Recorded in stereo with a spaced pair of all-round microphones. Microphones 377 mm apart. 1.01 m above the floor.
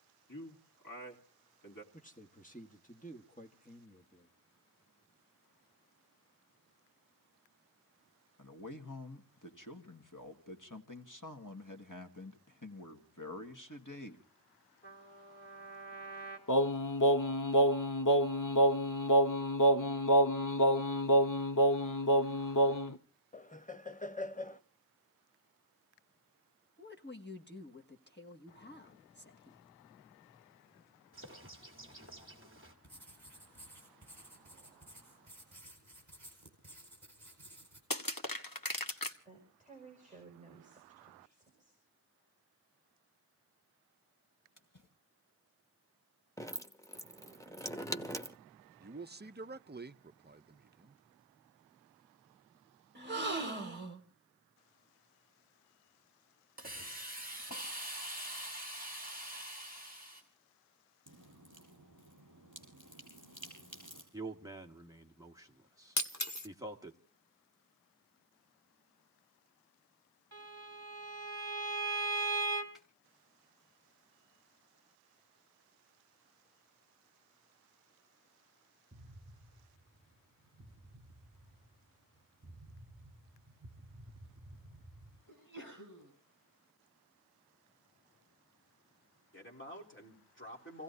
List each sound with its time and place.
0.3 s a man speaking: 55° left (ahead or behind), 2.5 m
1.9 s a man speaking: 20° left (ahead or behind), 1.3 m
8.4 s a man speaking: 55° left (ahead or behind), 1.6 m
14.8 s a trumpet: 25° left (ahead or behind), 2.5 m
16.5 s singing: 55° left (ahead or behind), 0.7 m
23.3 s laughter: 20° left (ahead or behind), 0.8 m
26.8 s a woman speaking: 30° left (ahead or behind), 1.5 m
31.1 s a bird: 35° right (ahead or behind), 2.5 m
32.8 s writing: 50° right (ahead or behind), 4 m
37.9 s crushing: 60° left (ahead or behind), 1.2 m
39.2 s a woman speaking: 20° right (ahead or behind), 5.5 m
44.6 s a splash: 55° left (ahead or behind), 2.5 m
46.4 s dripping: 10° left (ahead or behind), 0.9 m
48.8 s a man speaking: 25° right (ahead or behind), 0.6 m
53.0 s a gasp: 30° right (ahead or behind), 2 m
56.6 s a hiss: 25° right (ahead or behind), 4.5 m
61.1 s dripping: 55° right (ahead or behind), 7.5 m
64.1 s a man speaking: 10° right (ahead or behind), 1.7 m
66.0 s breaking glass: 45° left (ahead or behind), 0.8 m
70.3 s a violin: 50° right (ahead or behind), 1.9 m
72.8 s a snare drum: centre (ahead or behind), 4.5 m
78.9 s an explosion: 25° right (ahead or behind), 5 m
85.3 s a sneeze: 55° right (ahead or behind), 9 m
89.3 s a man speaking: 30° left (ahead or behind), 3.5 m